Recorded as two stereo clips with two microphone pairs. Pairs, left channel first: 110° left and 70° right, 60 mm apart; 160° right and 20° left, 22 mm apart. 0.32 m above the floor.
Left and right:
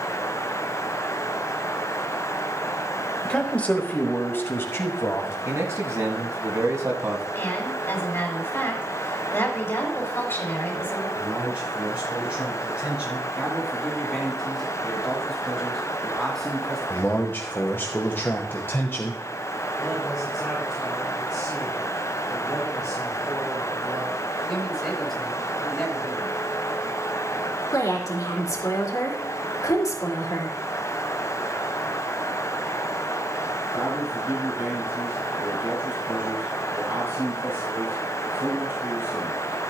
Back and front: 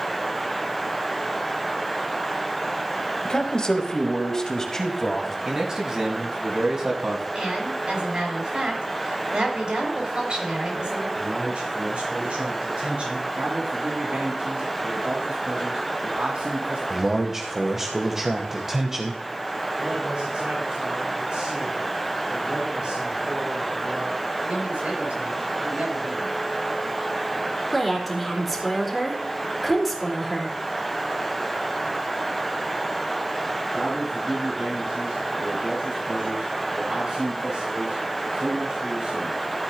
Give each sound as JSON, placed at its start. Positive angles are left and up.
{"t": 3.2, "sound": "a man speaking", "azimuth_deg": 180, "distance_m": 1.4}
{"t": 5.5, "sound": "a man speaking", "azimuth_deg": -40, "distance_m": 2.5}
{"t": 7.3, "sound": "a woman speaking", "azimuth_deg": 65, "distance_m": 4.5}
{"t": 11.2, "sound": "a man speaking", "azimuth_deg": 0, "distance_m": 5.5}
{"t": 13.4, "sound": "a man speaking", "azimuth_deg": 30, "distance_m": 2.0}
{"t": 16.9, "sound": "a man speaking", "azimuth_deg": 90, "distance_m": 1.1}
{"t": 19.8, "sound": "a man speaking", "azimuth_deg": 30, "distance_m": 4.5}
{"t": 24.5, "sound": "a man speaking", "azimuth_deg": 25, "distance_m": 5.5}
{"t": 27.7, "sound": "a woman speaking", "azimuth_deg": 115, "distance_m": 3.5}
{"t": 33.7, "sound": "a man speaking", "azimuth_deg": -20, "distance_m": 5.5}